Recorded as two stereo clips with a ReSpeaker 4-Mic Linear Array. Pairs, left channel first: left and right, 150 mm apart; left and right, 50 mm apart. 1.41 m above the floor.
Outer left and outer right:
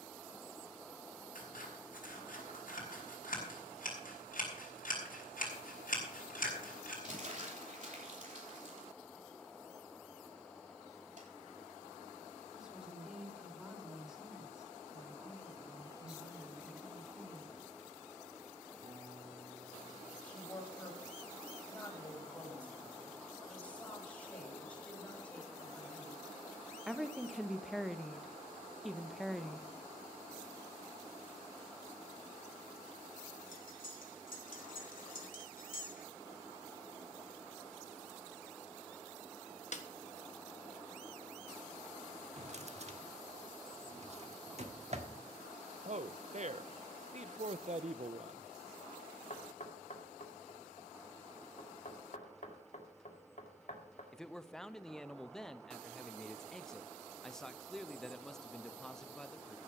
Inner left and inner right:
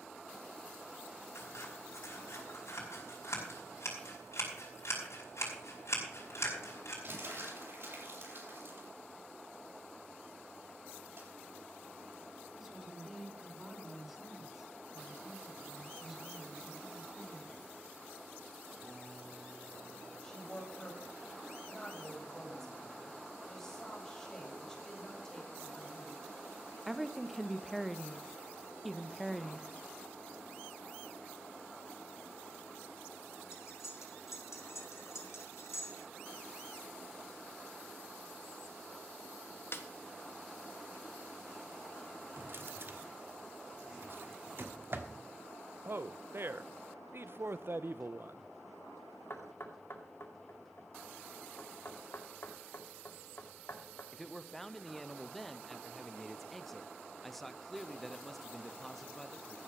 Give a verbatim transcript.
Everything can be parodied, even parodied. Oh, there. Lead forth that evil one. If it were found in the animal den after having made its exit, I saw clearly that it must have been deposited by the previous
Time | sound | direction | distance
1.4 | scissors | 80° left | 5.5 m
7.0 | crumpling | 60° right (ahead or behind) | 9 m
12.5 | a woman speaking | 5° right (ahead or behind) | 3 m
18.8 | a guitar | 85° right | 9.5 m
20.2 | a woman speaking | 10° left (ahead or behind) | 4.5 m
26.9 | a woman speaking | centre (ahead or behind) | 1.0 m
33.5 | cutlery clinking | 80° left | 3.5 m
39.7 | a snare drum | 55° left (ahead or behind) | 1.4 m
42.4 | a drawer | 50° right (ahead or behind) | 1.4 m
45.9 | a man speaking | 55° right (ahead or behind) | 0.6 m
49.3 | knocking | 60° left (ahead or behind) | 2 m
54.1 | a man speaking | 5° left (ahead or behind) | 0.7 m